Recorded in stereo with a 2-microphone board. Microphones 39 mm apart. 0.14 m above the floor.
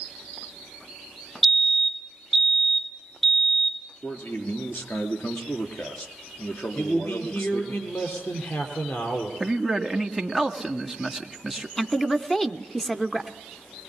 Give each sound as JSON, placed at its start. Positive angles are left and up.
{"t": 1.4, "sound": "a fire alarm", "side_deg": 10, "distance_m": 6.0}
{"t": 4.0, "sound": "a man speaking", "side_deg": 65, "distance_m": 3.0}
{"t": 6.8, "sound": "a man speaking", "side_deg": 65, "distance_m": 4.0}
{"t": 9.4, "sound": "a man speaking", "side_deg": 5, "distance_m": 1.7}
{"t": 11.8, "sound": "a woman speaking", "side_deg": 5, "distance_m": 1.0}